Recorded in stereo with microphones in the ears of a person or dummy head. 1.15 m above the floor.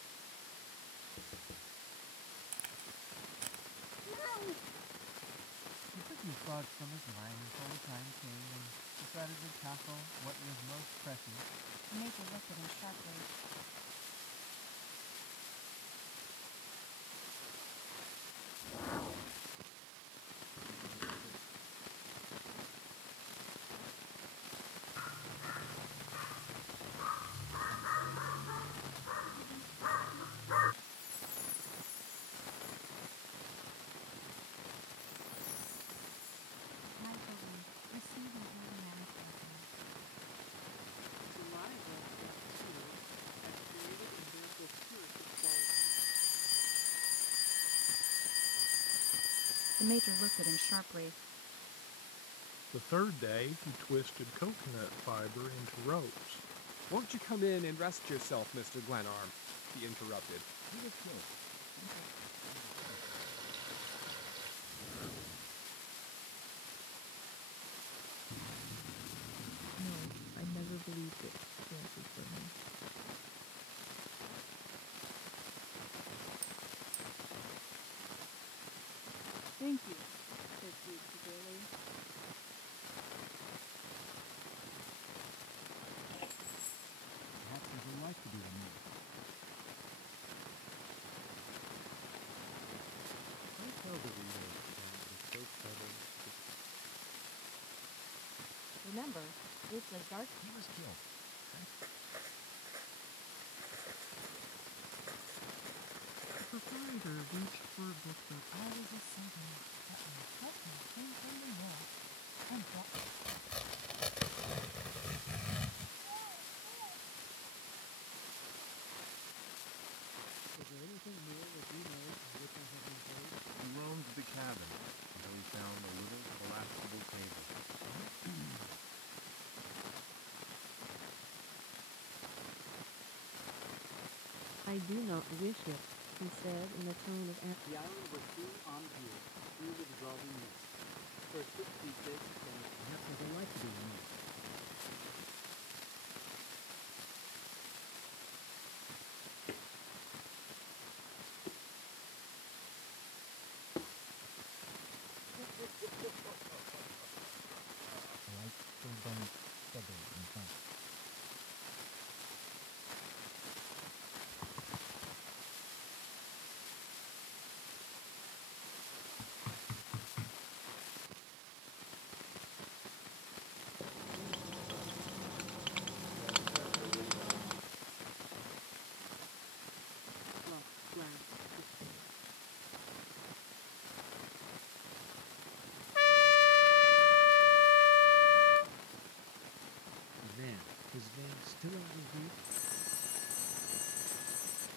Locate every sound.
1.2 s knocking: 35° left (ahead or behind)
2.5 s a crack: 40° right (ahead or behind)
4.1 s a child speaking: 25° left (ahead or behind)
6.0 s a man speaking: 10° right (ahead or behind)
11.9 s a woman speaking: 25° left (ahead or behind)
18.6 s a whoosh: 15° left (ahead or behind)
20.6 s a crack: 10° left (ahead or behind)
25.0 s a dog barking: 75° left (ahead or behind)
30.8 s a chime: 75° left (ahead or behind)
37.0 s a woman speaking: 70° right (ahead or behind)
41.3 s a woman speaking: 65° left (ahead or behind)
45.4 s a bell: 70° left (ahead or behind)
49.8 s a woman speaking: 70° right (ahead or behind)
52.7 s a man speaking: 75° left (ahead or behind)
56.9 s a man speaking: 45° left (ahead or behind)
60.7 s a man speaking: 75° left (ahead or behind)
62.8 s a running tap: 25° right (ahead or behind)
64.6 s a whoosh: 10° left (ahead or behind)
68.3 s boiling: 50° left (ahead or behind)
69.8 s a woman speaking: 30° left (ahead or behind)
76.4 s a bell: 85° right
79.6 s a woman speaking: 15° left (ahead or behind)
86.1 s keys jangling: 25° left (ahead or behind)
87.4 s a man speaking: 50° left (ahead or behind)
93.6 s a man speaking: 25° right (ahead or behind)
95.3 s a finger snap: 70° right (ahead or behind)
98.8 s a woman speaking: centre (ahead or behind)
100.4 s a man speaking: 50° left (ahead or behind)
101.8 s cutlery clinking: 15° right (ahead or behind)
106.4 s a woman speaking: 60° left (ahead or behind)
108.5 s a woman speaking: 80° left
112.9 s tearing paper: 5° left (ahead or behind)
116.0 s a child speaking: 30° right (ahead or behind)
120.6 s a man speaking: 55° left (ahead or behind)
123.6 s a man speaking: 80° right
127.9 s throat clearing: 60° left (ahead or behind)
134.7 s a woman speaking: 35° right (ahead or behind)
137.7 s a man speaking: 15° left (ahead or behind)
142.8 s a man speaking: 70° left (ahead or behind)
149.5 s footsteps: 40° left (ahead or behind); by 156.1 s centre (ahead or behind)
155.4 s laughter: 20° right (ahead or behind)
158.3 s a man speaking: 15° right (ahead or behind)
164.3 s tapping: 10° left (ahead or behind)
169.2 s knocking: 70° left (ahead or behind)
173.8 s writing: 5° right (ahead or behind)
180.4 s a woman speaking: 75° right (ahead or behind)
181.8 s a sliding door: 30° right (ahead or behind)
185.9 s a trumpet: 50° left (ahead or behind)
190.2 s a man speaking: 55° right (ahead or behind)
192.4 s a bell: 70° left (ahead or behind)